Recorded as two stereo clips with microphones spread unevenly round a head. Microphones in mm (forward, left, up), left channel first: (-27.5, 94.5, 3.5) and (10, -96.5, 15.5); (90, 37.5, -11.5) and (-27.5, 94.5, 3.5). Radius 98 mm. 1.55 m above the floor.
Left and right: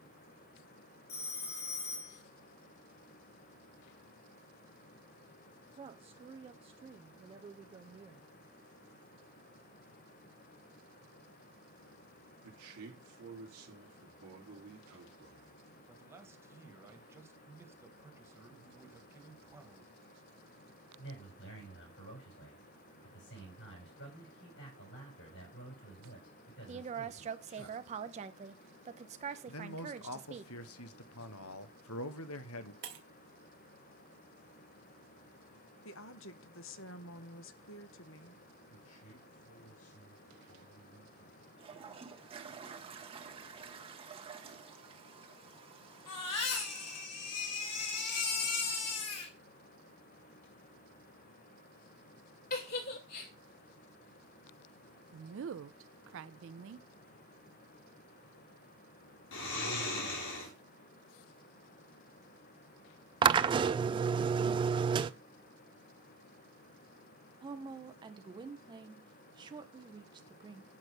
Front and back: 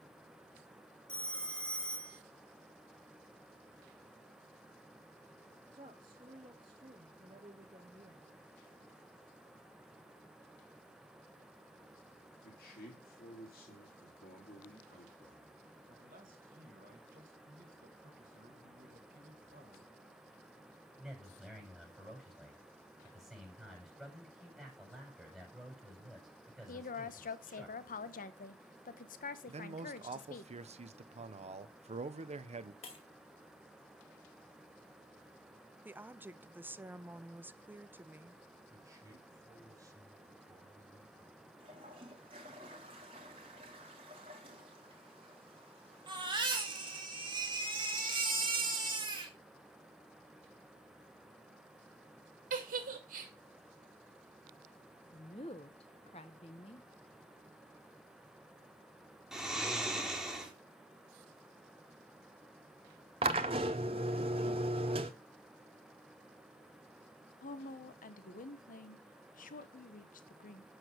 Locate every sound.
1.1 s a phone ringing: 60° left, 3.5 m
5.8 s a woman speaking: 140° right, 0.7 m
12.4 s a man speaking: 60° right, 4 m
15.9 s a man speaking: 155° right, 1.7 m
21.0 s a man speaking: 70° left, 6.5 m
26.7 s a woman speaking: 25° right, 0.9 m
29.5 s a man speaking: 115° left, 1.0 m
32.8 s breaking glass: 75° right, 1.8 m
35.9 s a woman speaking: 85° left, 0.8 m
38.7 s a man speaking: 90° left, 5.5 m
41.6 s a toilet flushing: 140° right, 1.2 m
46.1 s a baby crying: 105° left, 3 m
52.5 s a giggle: 145° left, 2.5 m
55.1 s a woman speaking: 85° right, 0.8 m
59.3 s snoring: 70° left, 2.5 m
63.2 s a drill: 145° right, 0.6 m
67.4 s a woman speaking: 10° right, 1.2 m